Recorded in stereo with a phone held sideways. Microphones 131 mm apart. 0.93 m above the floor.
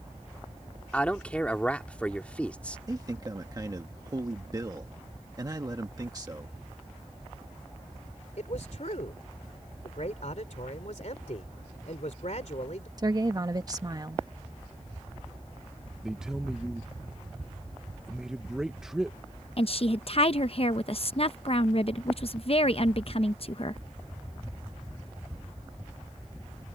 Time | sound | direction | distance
0.9 | a man speaking | 10° left (ahead or behind) | ?
2.9 | a man speaking | 30° right (ahead or behind) | ?
8.4 | a man speaking | 65° left (ahead or behind) | ?
13.0 | a woman speaking | 30° right (ahead or behind) | ?
16.0 | a man speaking | 5° right (ahead or behind) | ?
19.6 | a woman speaking | 50° left (ahead or behind) | ?